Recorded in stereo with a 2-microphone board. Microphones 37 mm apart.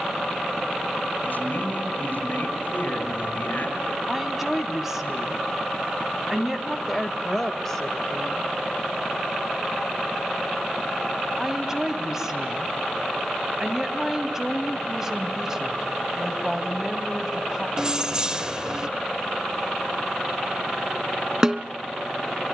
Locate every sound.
1.2 s a man speaking: 50° left (ahead or behind), 6 m
4.1 s a woman speaking: 10° right (ahead or behind), 2.5 m
6.9 s a woman speaking: 5° left (ahead or behind), 1.3 m
11.4 s a woman speaking: 15° right (ahead or behind), 2.5 m
17.8 s keys jangling: 20° right (ahead or behind), 0.5 m
21.4 s a snare drum: 20° right (ahead or behind), 0.7 m